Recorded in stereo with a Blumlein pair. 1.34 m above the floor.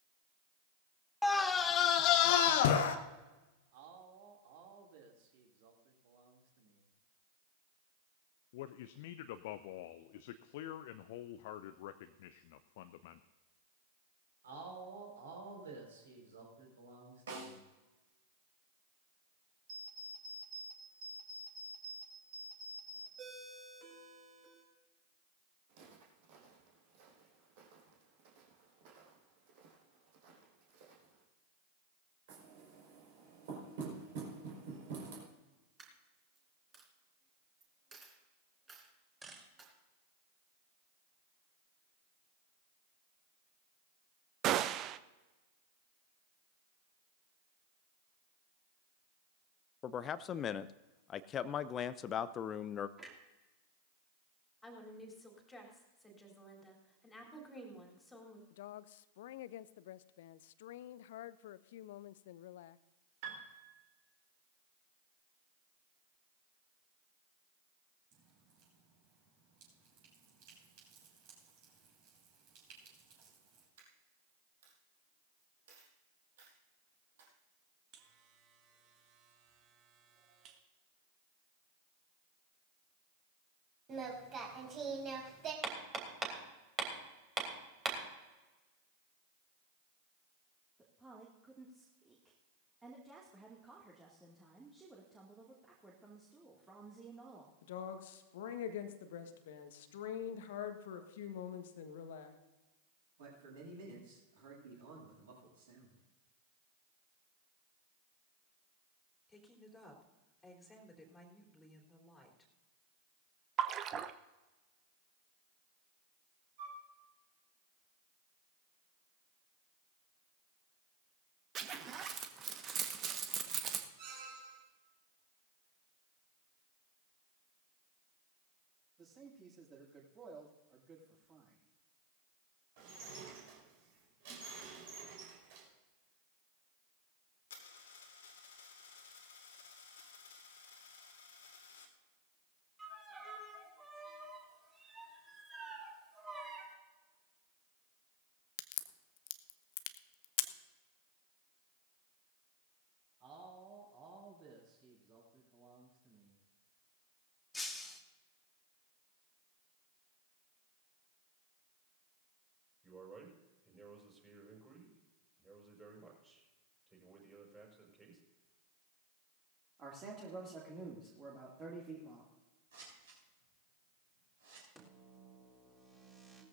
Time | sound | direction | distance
1.2 | a scream | 5° left | 0.8 m
3.7 | a man speaking | 50° right | 3 m
8.5 | a man speaking | 50° left | 0.6 m
14.4 | a man speaking | 65° right | 5 m
17.3 | a snare drum | 65° right | 6.5 m
19.7 | an alarm clock | 40° right | 5 m
23.2 | a ringtone | 30° right | 6 m
25.7 | footsteps | 50° right | 4 m
32.3 | knocking | 55° right | 5 m
35.8 | a dropped coin | 15° right | 3.5 m
39.2 | a camera shutter | 10° right | 5 m
44.4 | a gunshot | 35° right | 0.6 m
49.8 | a man speaking | 30° left | 0.5 m
53.0 | a clunk | 10° right | 2.5 m
54.6 | a woman speaking | 10° left | 3.5 m
58.5 | a woman speaking | 55° left | 0.5 m
63.2 | a piano | 45° right | 3 m
68.1 | dripping | 45° right | 6.5 m
73.8 | a dropped coin | 60° right | 4.5 m
77.9 | a buzzer | 35° right | 1.7 m
83.9 | singing | 30° right | 4.5 m
85.6 | hammering | 20° right | 3 m
90.8 | a woman speaking | 10° right | 2.5 m
97.6 | a woman speaking | 55° left | 1.5 m
103.2 | a man speaking | 60° right | 8 m
109.3 | a woman speaking | 10° left | 3.5 m
113.6 | a splash | 25° right | 0.8 m
116.6 | a flute | 55° right | 4 m
121.5 | a zipper | 25° right | 1.5 m
124.0 | a squeak | 55° right | 6.5 m
129.0 | a man speaking | 25° right | 7 m
132.8 | dishes clattering | 50° right | 4.5 m
137.5 | a dropped coin | 60° left | 2 m
142.8 | a violin | 10° right | 5.5 m
148.6 | a crack | 45° left | 0.7 m
153.2 | a man speaking | 40° right | 7 m
157.5 | breaking glass | 10° left | 1.6 m
162.8 | a man speaking | 15° right | 6 m
169.8 | a man speaking | 25° right | 2.5 m
172.7 | scissors | 65° right | 7 m
174.8 | a microwave | 5° right | 3.5 m